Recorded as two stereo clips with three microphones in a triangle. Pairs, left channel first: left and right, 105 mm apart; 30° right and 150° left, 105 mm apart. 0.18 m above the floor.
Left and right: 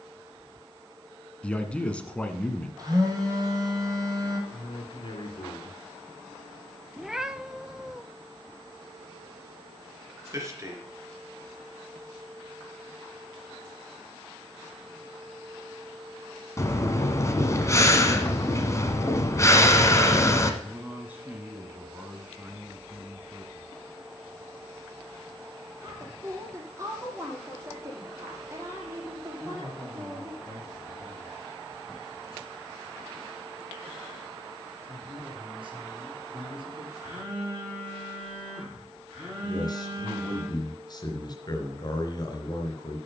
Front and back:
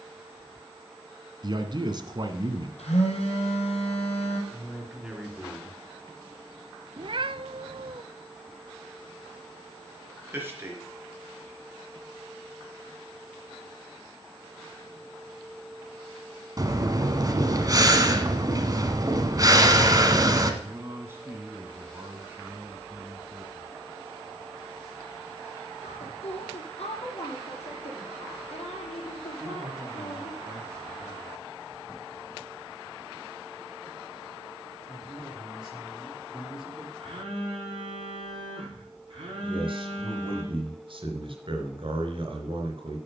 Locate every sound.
1.4 s a man speaking: 165° left, 1.5 m
2.8 s a phone buzzing: 35° right, 3 m
4.5 s a man speaking: 70° left, 2.5 m
7.0 s a cat meowing: 175° right, 0.5 m
10.3 s a man speaking: 145° right, 3 m
16.6 s breathing: 130° left, 1.3 m
20.6 s a man speaking: 155° right, 1.3 m
25.8 s a woman speaking: 30° right, 6 m
29.4 s a man speaking: straight behind, 5.5 m
34.9 s a man speaking: 130° right, 6 m
37.0 s a phone buzzing: 160° right, 6 m
39.4 s a man speaking: 130° left, 3 m